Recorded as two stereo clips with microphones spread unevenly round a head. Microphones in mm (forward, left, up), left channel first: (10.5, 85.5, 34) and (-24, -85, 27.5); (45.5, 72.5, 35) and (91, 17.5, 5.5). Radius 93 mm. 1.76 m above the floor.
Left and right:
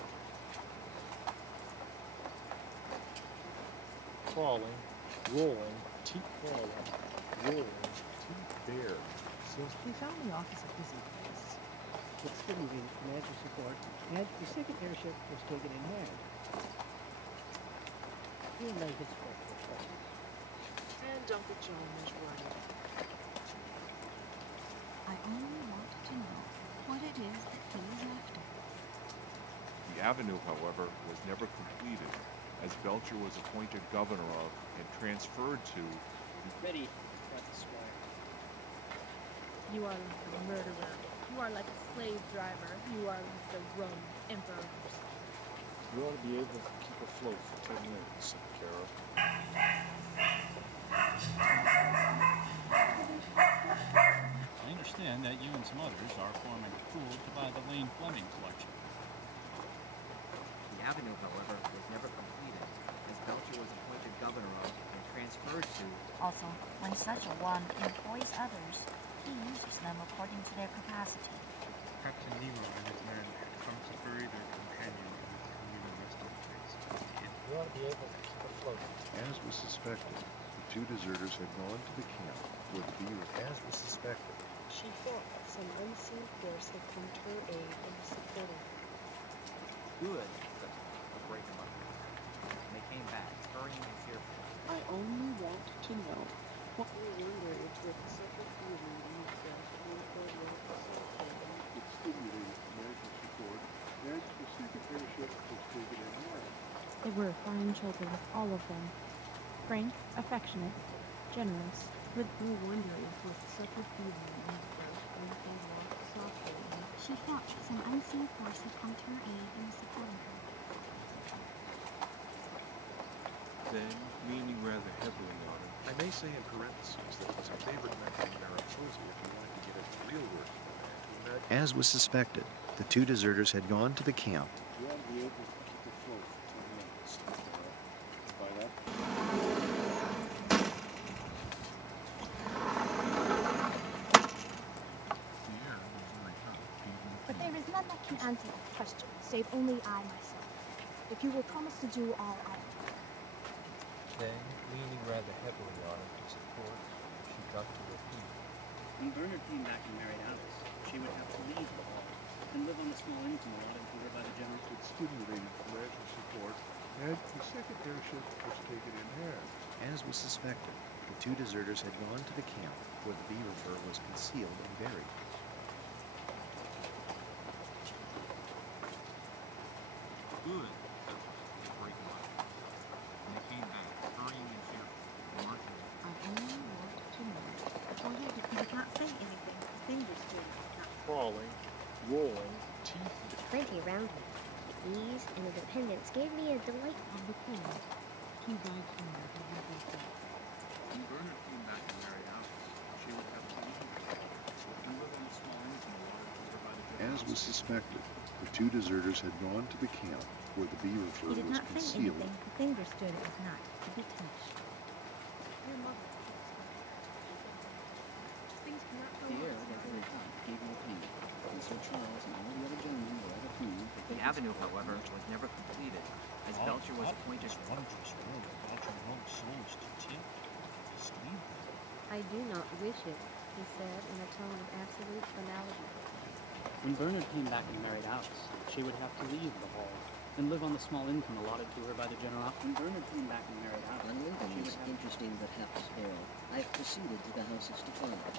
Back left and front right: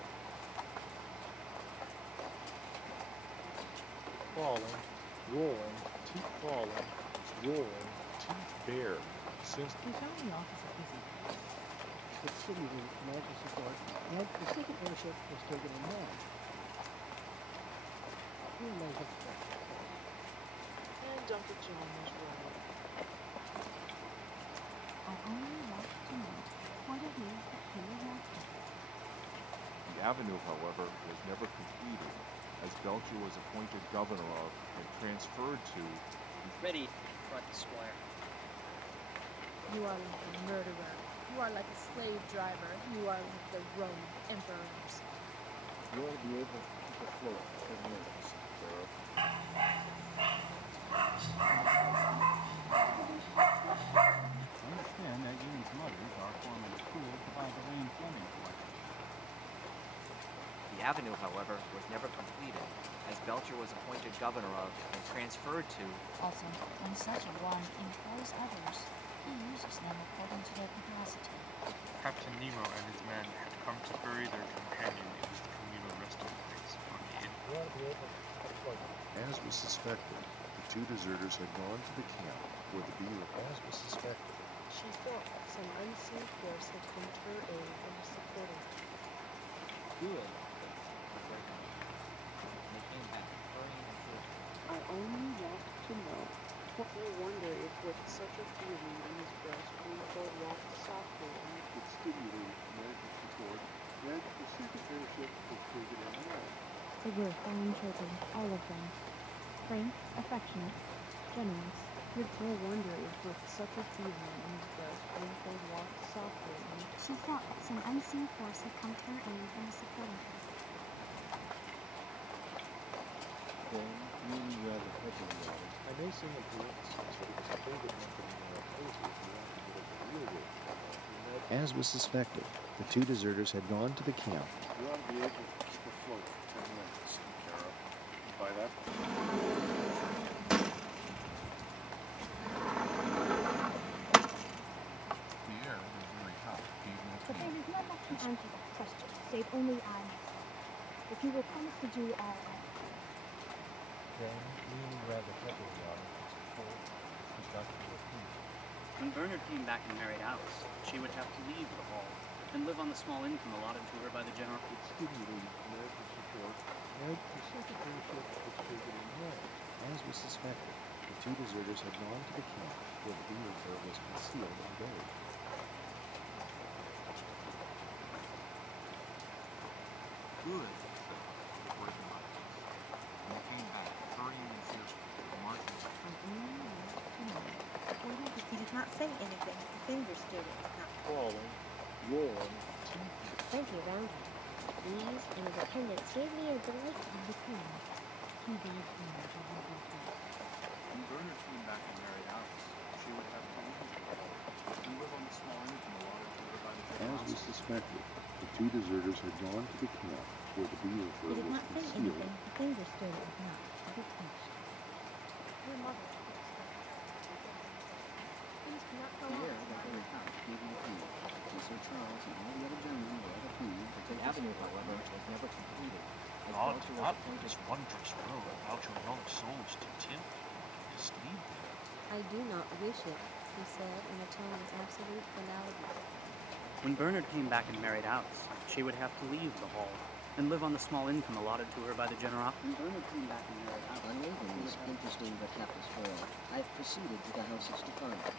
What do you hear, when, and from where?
4.3 s a man speaking: 160° right
6.3 s a man speaking: 50° left
9.8 s a woman speaking: 150° left
12.2 s a man speaking: 45° right
18.6 s a man speaking: 160° left
21.0 s a woman speaking: 65° right
25.1 s a woman speaking: 140° right
29.9 s a man speaking: 50° right
36.6 s a man speaking: 30° left
39.7 s a woman speaking: straight ahead
45.9 s a man speaking: 165° right
49.2 s a dog barking: 55° right
54.6 s a man speaking: 160° right
60.7 s a man speaking: 45° left
66.2 s a woman speaking: 160° left
72.0 s a man speaking: 40° left
77.5 s a man speaking: 165° right
79.2 s a man speaking: straight ahead
83.4 s a man speaking: 155° left
84.7 s a woman speaking: 135° left
90.0 s a man speaking: 155° left
94.7 s a woman speaking: 160° right
96.9 s a woman speaking: 45° left
101.7 s a man speaking: straight ahead
107.0 s a woman speaking: straight behind
112.4 s a woman speaking: 85° left
117.0 s a woman speaking: 85° left
123.7 s a man speaking: 105° right
125.9 s a man speaking: 95° right
131.5 s a man speaking: 85° right
134.8 s a man speaking: 25° left
138.9 s a sliding door: 165° left
145.5 s a man speaking: 60° left
147.3 s a woman speaking: 170° right
154.2 s a man speaking: 170° right
159.0 s a man speaking: 35° left
164.7 s a man speaking: 175° right
169.8 s a man speaking: 95° right
180.4 s a man speaking: 100° left
186.0 s a woman speaking: 165° right
188.5 s a woman speaking: 80° left
191.0 s a man speaking: 170° left
193.4 s a woman speaking: 55° right
197.1 s a woman speaking: 145° left
200.9 s a man speaking: 105° left
207.0 s a man speaking: 135° right
211.3 s a woman speaking: 70° right
215.6 s a woman speaking: 115° left
219.3 s a man speaking: 135° left
224.1 s a man speaking: 85° right
226.5 s a man speaking: 25° left
232.1 s a woman speaking: 20° right
236.8 s a man speaking: 20° left
242.6 s a man speaking: 150° right
244.0 s a man speaking: 120° left